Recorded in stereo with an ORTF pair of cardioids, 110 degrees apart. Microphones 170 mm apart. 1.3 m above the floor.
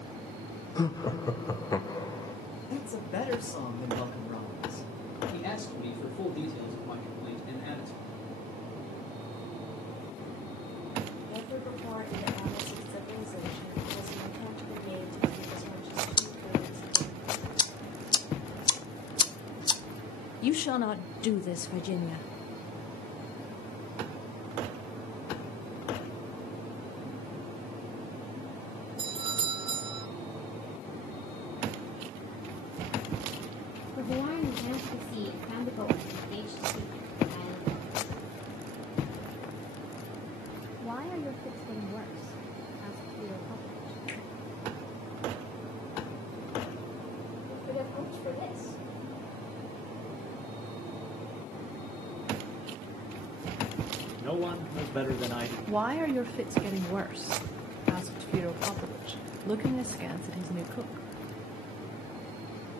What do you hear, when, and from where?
0.8 s laughter: 25° left, 1.1 m
2.7 s a man speaking: 55° left, 2 m
5.3 s a man speaking: 65° left, 4.5 m
11.3 s a woman speaking: 30° left, 3.5 m
16.2 s ticking: 25° left, 0.6 m
20.4 s a woman speaking: 60° left, 0.5 m
29.0 s a doorbell: 35° right, 0.8 m
34.0 s a woman speaking: 45° left, 1.8 m
40.8 s a woman speaking: 5° left, 0.7 m
44.1 s a finger snap: 35° left, 3 m
47.5 s a woman speaking: 40° left, 4.5 m
54.2 s a man speaking: 5° left, 1.5 m
55.7 s a woman speaking: 10° right, 1.0 m